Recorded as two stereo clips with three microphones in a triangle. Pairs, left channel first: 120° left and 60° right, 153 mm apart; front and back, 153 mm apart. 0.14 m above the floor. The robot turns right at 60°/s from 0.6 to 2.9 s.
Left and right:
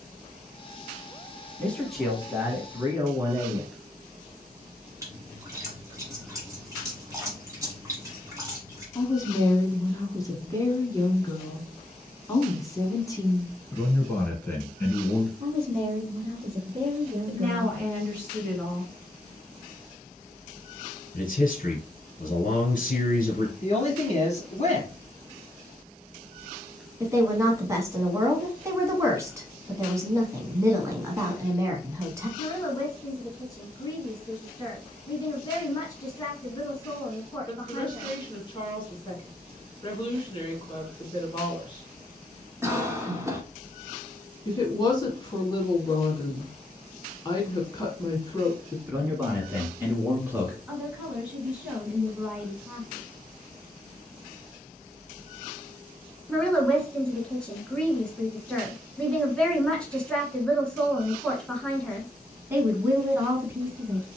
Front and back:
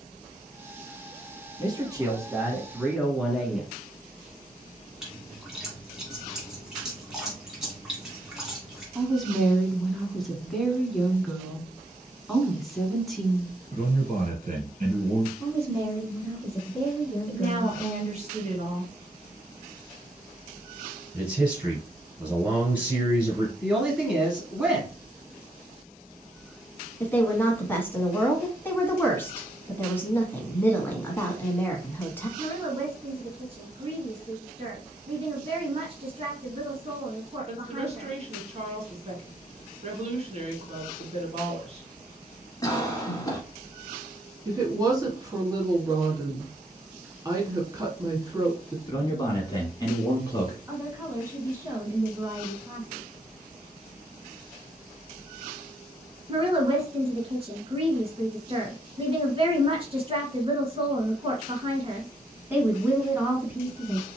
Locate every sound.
1.6 s a man speaking: 170° right, 1.3 m; by 3.7 s 95° right, 1.3 m
5.0 s a splash: 100° right, 1.6 m
8.9 s a woman speaking: 85° left, 1.1 m
13.7 s a man speaking: 165° right, 2.5 m
15.4 s a woman speaking: 75° right, 1.2 m
17.3 s a woman speaking: 165° right, 2 m
21.1 s a man speaking: 125° left, 1.9 m
23.6 s a woman speaking: 105° left, 1.8 m
27.0 s a woman speaking: 45° right, 1.2 m
32.4 s a woman speaking: 170° left, 1.5 m
37.5 s a woman speaking: 160° left, 1.7 m
42.6 s a cough: 20° right, 1.1 m
44.5 s a woman speaking: 145° left, 1.6 m
48.9 s a man speaking: 5° right, 1.6 m
50.7 s a woman speaking: 135° right, 1.3 m
56.3 s a woman speaking: 160° right, 1.5 m
62.5 s a woman speaking: 120° right, 1.3 m